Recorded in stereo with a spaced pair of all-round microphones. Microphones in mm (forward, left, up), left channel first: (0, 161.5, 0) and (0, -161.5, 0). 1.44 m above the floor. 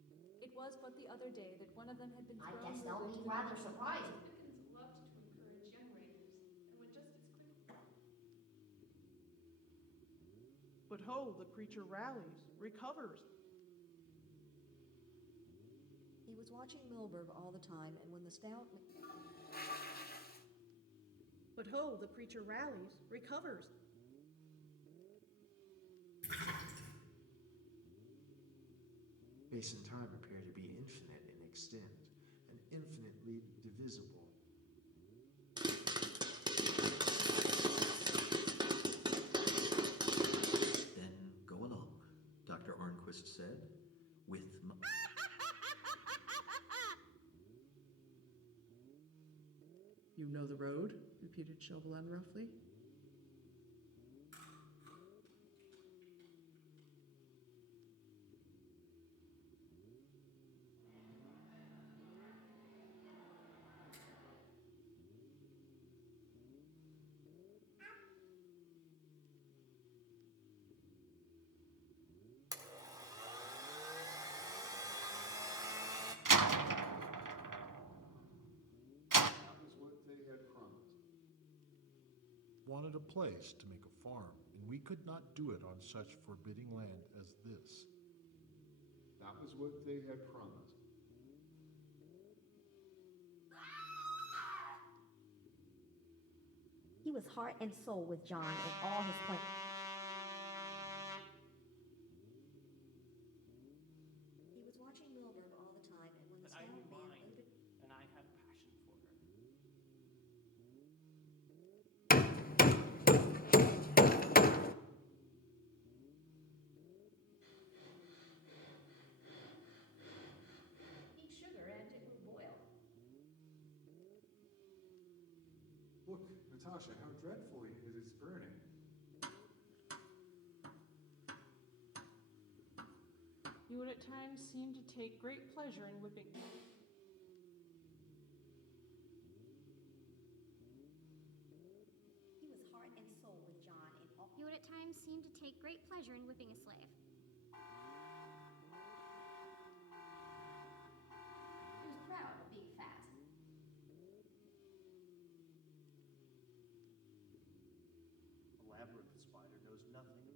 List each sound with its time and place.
0.4 s a woman speaking: 10° left (ahead or behind), 1.4 m
2.4 s a woman speaking: 15° right (ahead or behind), 8.5 m
4.2 s a woman speaking: 55° right (ahead or behind), 7.5 m
7.7 s a thud: 35° right (ahead or behind), 6.5 m
10.9 s a woman speaking: 5° left (ahead or behind), 1.0 m
16.3 s a woman speaking: 15° right (ahead or behind), 1.0 m
18.9 s a toilet flushing: 30° left (ahead or behind), 1.0 m
21.6 s a woman speaking: 30° right (ahead or behind), 0.8 m
26.2 s a splash: 30° right (ahead or behind), 5 m
29.5 s a man speaking: 70° right (ahead or behind), 1.6 m
35.6 s a pop: 15° right (ahead or behind), 0.9 m
41.0 s a man speaking: 50° left (ahead or behind), 1.4 m
44.8 s laughter: 45° right (ahead or behind), 0.5 m
50.2 s a woman speaking: 45° right (ahead or behind), 0.9 m
54.3 s chewing: 35° right (ahead or behind), 9 m
60.8 s a microwave: centre (ahead or behind), 9 m
63.9 s a finger snap: 35° left (ahead or behind), 7.5 m
67.8 s a child speaking: centre (ahead or behind), 5 m
72.5 s a blender: 10° right (ahead or behind), 1.6 m
76.2 s a door slam: 75° right (ahead or behind), 0.7 m
79.4 s a man speaking: 10° right (ahead or behind), 3.5 m
82.7 s a man speaking: 70° right (ahead or behind), 0.6 m
89.2 s a man speaking: 80° right, 2.5 m
93.5 s a scream: 5° right (ahead or behind), 5 m
97.0 s a woman speaking: centre (ahead or behind), 0.7 m
98.4 s a trumpet: 10° right (ahead or behind), 1.6 m
104.5 s a woman speaking: 25° left (ahead or behind), 2.5 m
106.4 s a woman speaking: centre (ahead or behind), 2.5 m
112.1 s hammering: 30° left (ahead or behind), 0.6 m
117.4 s breathing: 45° left (ahead or behind), 6 m
121.2 s a woman speaking: 65° right (ahead or behind), 6.5 m
126.1 s a man speaking: 10° right (ahead or behind), 4 m
129.2 s tapping: 45° right (ahead or behind), 0.7 m
133.7 s a woman speaking: 15° left (ahead or behind), 1.2 m
136.3 s a snare drum: 65° right (ahead or behind), 8 m
142.4 s a woman speaking: 25° right (ahead or behind), 3 m
144.4 s a woman speaking: 50° right (ahead or behind), 0.5 m
147.5 s a buzzer: 70° left (ahead or behind), 2.5 m
151.8 s a woman speaking: 75° left (ahead or behind), 2.5 m
158.6 s a man speaking: 10° right (ahead or behind), 1.6 m